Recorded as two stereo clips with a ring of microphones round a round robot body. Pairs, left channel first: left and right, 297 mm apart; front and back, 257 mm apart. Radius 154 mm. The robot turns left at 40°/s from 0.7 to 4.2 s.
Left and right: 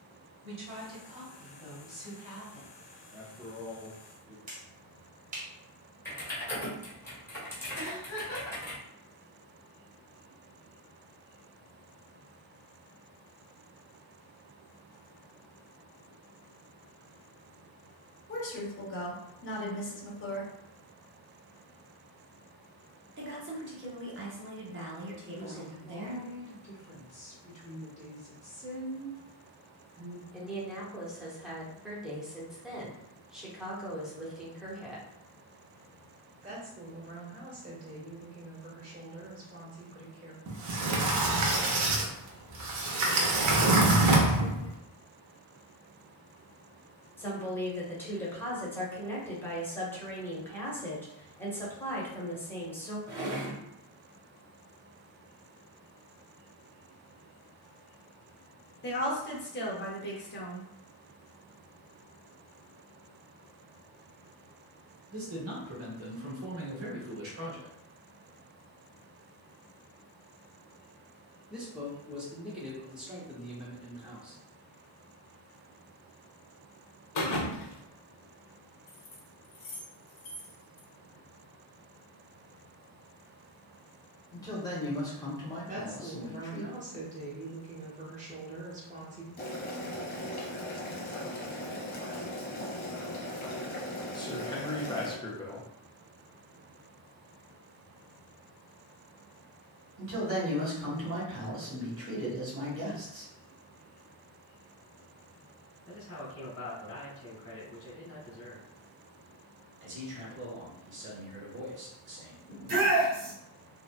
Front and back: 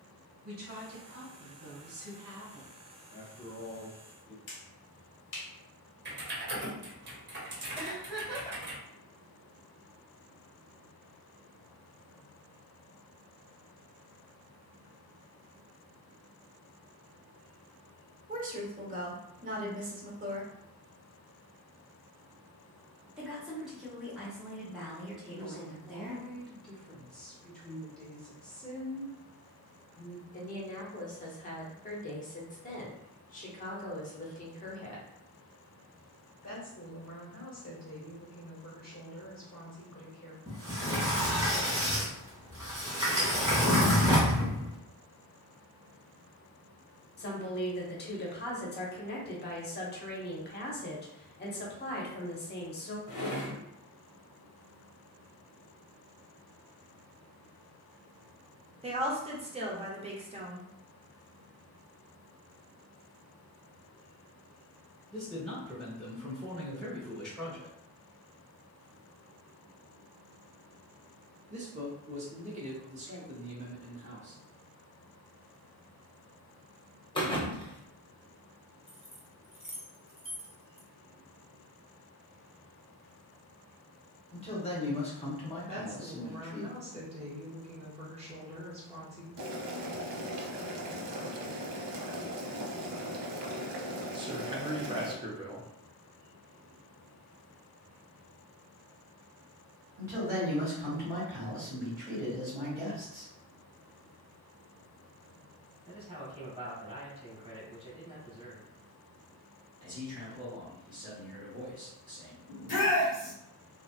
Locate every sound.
0.4 s a woman speaking: 130° right, 1.6 m; by 2.7 s 150° left, 1.6 m
3.1 s a man speaking: 5° left, 0.7 m; by 4.4 s 40° right, 0.7 m
4.5 s a finger snap: 30° right, 1.1 m
6.0 s typing on a keyboard: 165° left, 1.2 m
7.8 s a giggle: 90° left, 1.8 m
18.3 s a woman speaking: 130° left, 1.1 m
23.2 s a woman speaking: 95° right, 1.0 m
25.2 s a woman speaking: 80° left, 1.3 m
30.3 s a woman speaking: 5° right, 0.9 m
36.4 s a woman speaking: 40° right, 1.2 m
40.5 s a sliding door: 105° right, 0.6 m
47.2 s a woman speaking: 10° left, 1.0 m
53.1 s a drawer: 35° right, 1.1 m
58.8 s a woman speaking: 125° left, 0.9 m
65.1 s a man speaking: 85° right, 1.2 m
71.5 s a man speaking: 175° right, 0.7 m
77.2 s a thud: 70° left, 0.9 m
78.9 s keys jangling: 65° left, 1.2 m
84.3 s a man speaking: 30° left, 1.2 m
85.7 s a woman speaking: 135° right, 0.9 m
89.4 s boiling: 150° left, 0.6 m
94.2 s a man speaking: 140° left, 0.7 m
100.0 s a man speaking: 105° right, 1.6 m
105.9 s a man speaking: 120° left, 1.7 m
109.8 s a man speaking: 115° right, 1.2 m
112.5 s a shout: 45° right, 1.5 m